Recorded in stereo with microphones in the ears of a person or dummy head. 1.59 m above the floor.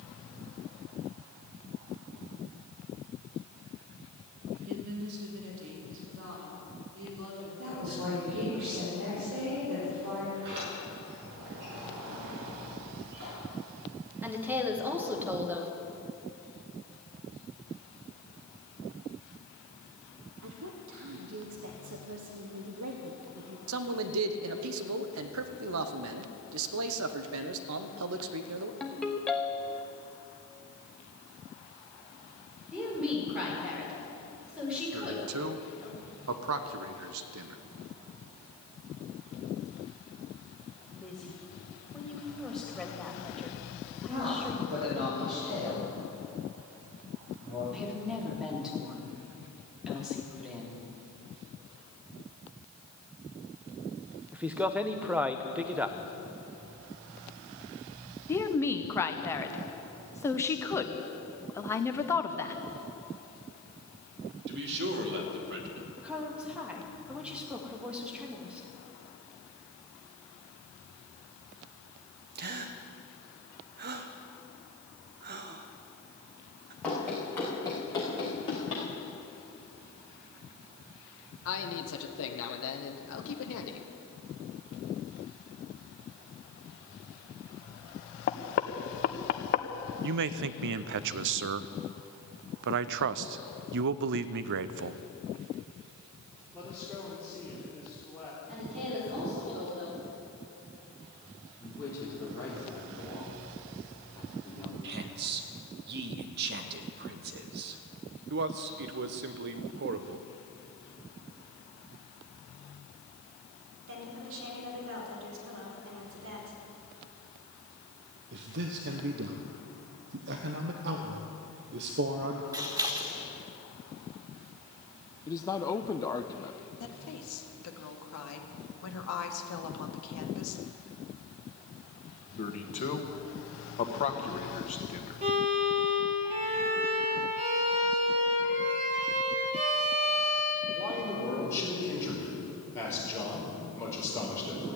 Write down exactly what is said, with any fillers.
And the tale is also told of some women did, in a peaceable and perfectly lawful manner, display suffrage banners on the public street near the world. Dear me, cried Harry. So she could. Two, a procurator's dinner. Lizzie, when you first read that letter, ah, what a novel's tale. Or it had never been to one, Elsie put in. If he's got any pride, pick it up. Dear me, cried Barrett. So she could. Well, I never thought of that. To be sure, laughed the Frenchman. Carla was high, but when she spoke, her voice was tremulous. I need such a thing now and then, and I'll keep it handy. You may think me impetuous, sir, but I trust you will believe me grateful. Let us go and see if this flat. And the tale is also told of which is the right one. Hence, ye enchanted princes. To us, it was simply horrible. If this can be done, the economic outlook is for our... It is not open to argument. That face, the girl cried, when her eyes fell upon the canvas. thirty-two, a procurator's dinner. Why in the world should he injure you? Asked John, much astonished at the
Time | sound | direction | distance
4.7 | a woman speaking | 40° right (ahead or behind) | 1.0 m
7.6 | a woman speaking | 70° right (ahead or behind) | 5.5 m
10.4 | a sliding door | 55° right (ahead or behind) | 6.5 m
14.2 | a woman speaking | 10° right (ahead or behind) | 2.0 m
20.4 | a woman speaking | 80° right | 1.4 m
23.7 | a man speaking | 75° right (ahead or behind) | 1.1 m
28.8 | a ringtone | 5° left (ahead or behind) | 1.1 m
32.7 | a woman speaking | 5° right (ahead or behind) | 5.5 m
34.9 | a man speaking | 75° right (ahead or behind) | 1.1 m
40.9 | a woman speaking | 10° left (ahead or behind) | 2 m
44.1 | a man speaking | 25° right (ahead or behind) | 4.5 m
47.7 | a woman speaking | 5° right (ahead or behind) | 3 m
54.3 | a man speaking | 5° right (ahead or behind) | 0.6 m
58.3 | a woman speaking | 15° left (ahead or behind) | 0.9 m
64.5 | a man speaking | 55° right (ahead or behind) | 2.5 m
66.0 | a woman speaking | 5° right (ahead or behind) | 2 m
72.3 | a gasp | 50° right (ahead or behind) | 1.1 m
76.8 | running footsteps | 5° left (ahead or behind) | 6 m
81.5 | a man speaking | 70° left (ahead or behind) | 1.3 m
88.3 | knocking | 55° left (ahead or behind) | 0.8 m
90.0 | a man speaking | 60° right (ahead or behind) | 0.5 m
96.5 | a man speaking | 5° left (ahead or behind) | 3.5 m
98.5 | a woman speaking | 35° right (ahead or behind) | 4.5 m
101.6 | a man speaking | 15° left (ahead or behind) | 3.5 m
104.8 | a woman speaking | 55° right (ahead or behind) | 1.5 m
108.3 | a man speaking | 40° right (ahead or behind) | 0.6 m
113.9 | a woman speaking | 70° right (ahead or behind) | 4.5 m
118.3 | a man speaking | 60° right (ahead or behind) | 1.0 m
122.5 | scissors | 15° right (ahead or behind) | 1.7 m
125.3 | a man speaking | 15° left (ahead or behind) | 0.7 m
126.8 | a woman speaking | 90° left | 1.9 m
132.4 | a man speaking | 40° left (ahead or behind) | 1.7 m
135.2 | a violin | 30° right (ahead or behind) | 1.6 m
140.7 | a man speaking | 10° left (ahead or behind) | 5 m